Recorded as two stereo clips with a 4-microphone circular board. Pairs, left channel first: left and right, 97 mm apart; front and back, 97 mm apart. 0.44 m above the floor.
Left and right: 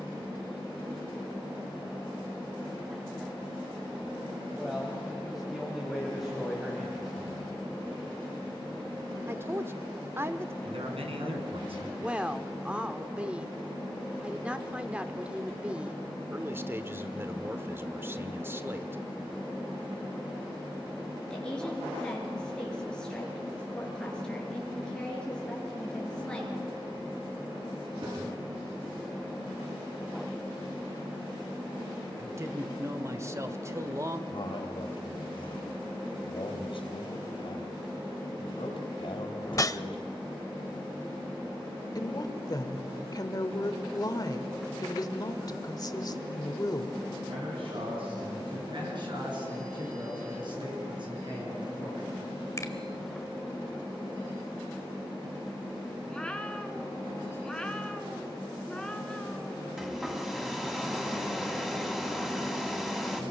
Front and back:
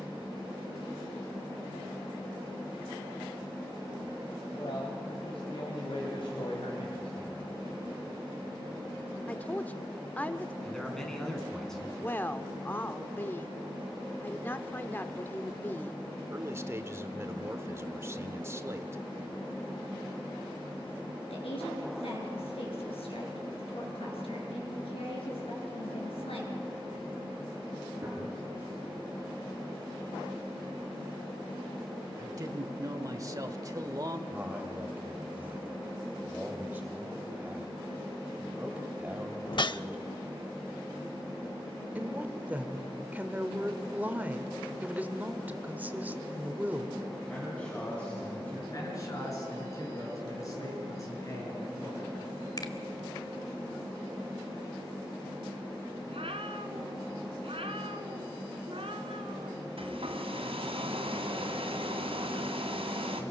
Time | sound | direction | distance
4.5 | a man speaking | straight ahead | 3 m
9.3 | a woman speaking | 55° right | 0.8 m
10.6 | a man speaking | 85° right | 4 m
12.0 | a woman speaking | 30° right | 0.9 m
16.3 | a man speaking | 135° right | 1.1 m
21.3 | a woman speaking | 10° left | 6 m
28.0 | a gunshot | 125° right | 8.5 m
32.2 | a man speaking | 140° right | 1.2 m
34.3 | a man speaking | 105° left | 3 m
39.5 | a whoosh | 35° left | 0.6 m
42.0 | a woman speaking | 115° left | 1.4 m
47.3 | a man speaking | 75° right | 3.5 m
48.7 | a man speaking | 50° right | 7 m
52.6 | a finger snap | 35° left | 1.4 m
56.1 | a cat meowing | 175° left | 1.6 m
59.8 | a hair dryer | 175° right | 2.5 m